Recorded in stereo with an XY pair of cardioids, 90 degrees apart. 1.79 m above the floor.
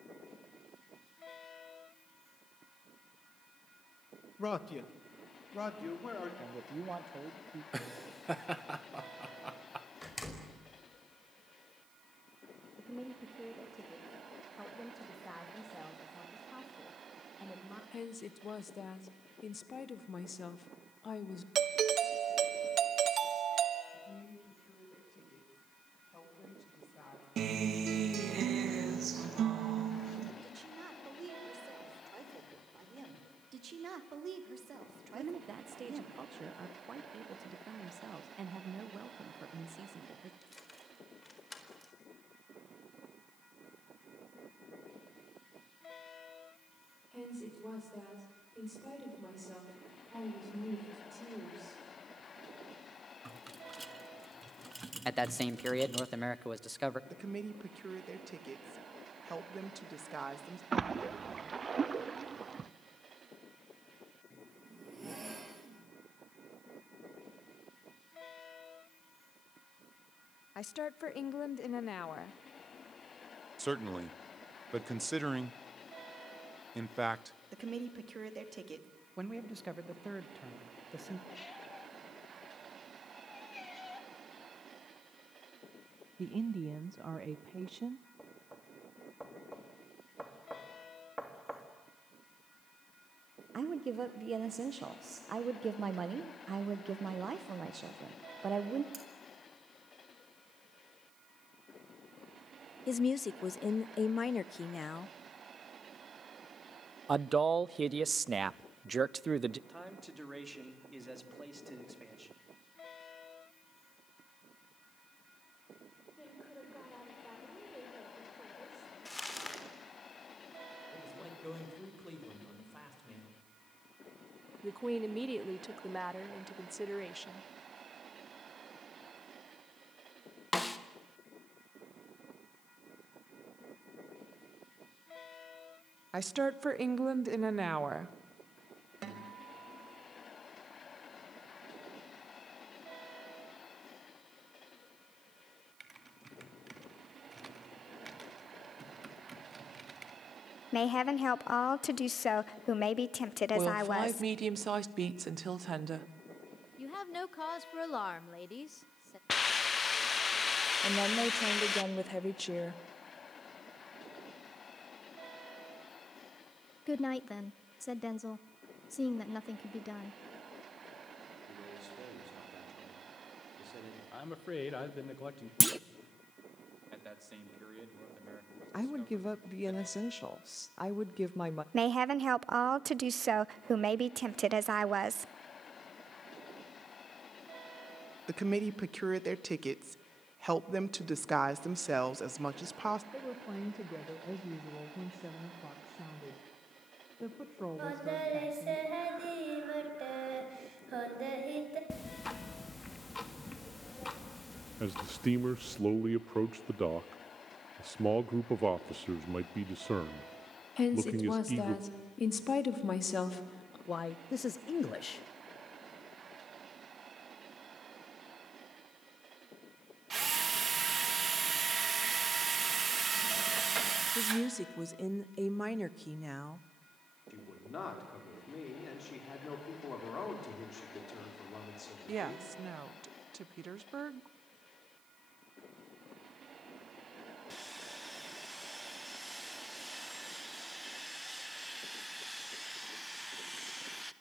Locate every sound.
4.4 s a man speaking: 40° left, 1.9 m
6.4 s a man speaking: 35° right, 1.6 m
7.7 s laughter: 10° right, 1.6 m
10.0 s a door slam: 5° left, 5 m
12.8 s a woman speaking: 5° right, 3 m
17.9 s a woman speaking: 50° left, 1.7 m
21.6 s a doorbell: 70° right, 2.0 m
23.9 s a woman speaking: 40° left, 9.5 m
27.4 s a guitar: 70° right, 2 m
30.4 s a woman speaking: 40° right, 5.5 m
33.5 s a woman speaking: 60° right, 4.5 m
35.1 s a woman speaking: 50° right, 1.5 m
40.4 s keys jangling: 20° left, 4 m
47.1 s a woman speaking: 10° right, 9 m
53.2 s a rattle: 20° right, 1.3 m
55.0 s a man speaking: straight ahead, 1.4 m
57.1 s a woman speaking: 35° right, 2.5 m
60.7 s a splash: 40° right, 0.9 m
64.3 s a zipper: 25° right, 6 m
70.5 s a woman speaking: 65° left, 0.7 m
73.6 s a man speaking: 15° right, 0.8 m
77.5 s a woman speaking: 40° right, 3.5 m
79.2 s a man speaking: 20° right, 2.5 m
81.3 s a squeak: 25° left, 2.5 m
86.2 s a woman speaking: 40° right, 0.5 m
88.2 s knocking: 5° right, 3.5 m
93.5 s a woman speaking: 45° right, 1.7 m
98.9 s cutlery clinking: 40° right, 4.5 m
102.9 s a woman speaking: 45° left, 0.5 m
107.1 s a man speaking: 40° right, 0.7 m
109.7 s a man speaking: 10° right, 4 m
116.2 s a woman speaking: 5° left, 6.5 m
119.0 s crumpling: 15° left, 5 m
120.9 s a man speaking: 5° left, 7 m
124.6 s a woman speaking: 10° right, 1.0 m
130.5 s a snare drum: 15° left, 2 m
136.1 s a woman speaking: 30° right, 1.4 m
139.0 s a guitar: 60° right, 5 m
145.8 s typing on a keyboard: 25° right, 2.5 m
150.7 s a woman speaking: 55° left, 0.9 m
153.5 s a woman speaking: 50° right, 1.4 m
156.8 s a woman speaking: 35° left, 1.0 m
159.3 s a hiss: 45° left, 1.4 m
160.8 s a woman speaking: 15° left, 1.2 m
166.9 s a woman speaking: 25° left, 0.7 m
171.5 s a man speaking: 65° right, 6.5 m
174.1 s a man speaking: 35° left, 2.5 m
175.6 s a clunk: 5° right, 0.6 m
176.9 s a man speaking: 25° right, 4 m
178.7 s a woman speaking: 10° left, 0.7 m
181.7 s a woman speaking: 50° right, 0.6 m
188.3 s a woman speaking: 25° right, 1.2 m
193.1 s a woman speaking: 5° right, 2.5 m
197.8 s singing: 65° right, 5.5 m
201.9 s ticking: 25° left, 2.5 m
204.8 s a man speaking: 20° right, 0.6 m
210.8 s a woman speaking: 50° left, 3.5 m
213.9 s a man speaking: 50° left, 1.0 m
220.1 s a drill: 45° right, 2.5 m
224.2 s a woman speaking: straight ahead, 1.2 m
227.3 s a man speaking: 45° left, 6.5 m
232.1 s a woman speaking: 55° right, 0.9 m
237.5 s sawing: straight ahead, 1.3 m